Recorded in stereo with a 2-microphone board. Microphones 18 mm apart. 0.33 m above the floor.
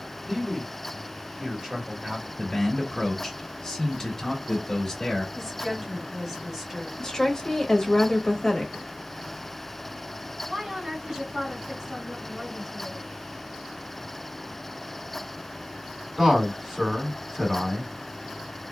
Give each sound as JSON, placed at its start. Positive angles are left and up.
{"t": 0.3, "sound": "a man speaking", "side_deg": -25, "distance_m": 1.6}
{"t": 2.4, "sound": "a man speaking", "side_deg": 20, "distance_m": 1.5}
{"t": 5.3, "sound": "a woman speaking", "side_deg": -20, "distance_m": 1.2}
{"t": 7.0, "sound": "a woman speaking", "side_deg": 35, "distance_m": 0.9}
{"t": 10.5, "sound": "a woman speaking", "side_deg": -45, "distance_m": 1.8}
{"t": 16.2, "sound": "a man speaking", "side_deg": -30, "distance_m": 2.0}